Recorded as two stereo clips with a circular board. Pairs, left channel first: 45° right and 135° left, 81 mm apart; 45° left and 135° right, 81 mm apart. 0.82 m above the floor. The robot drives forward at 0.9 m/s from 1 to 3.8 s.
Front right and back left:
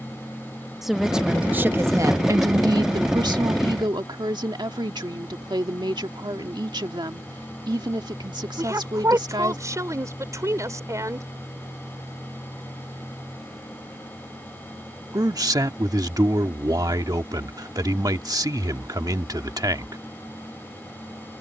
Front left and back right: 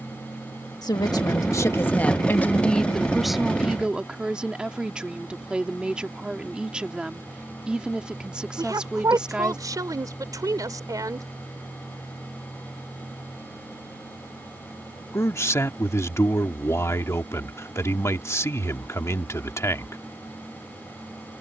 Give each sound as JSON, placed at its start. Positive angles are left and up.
{"t": 0.8, "sound": "a woman speaking", "azimuth_deg": 50}
{"t": 2.3, "sound": "a woman speaking", "azimuth_deg": 105}
{"t": 8.6, "sound": "a woman speaking", "azimuth_deg": -175}
{"t": 15.1, "sound": "a man speaking", "azimuth_deg": 100}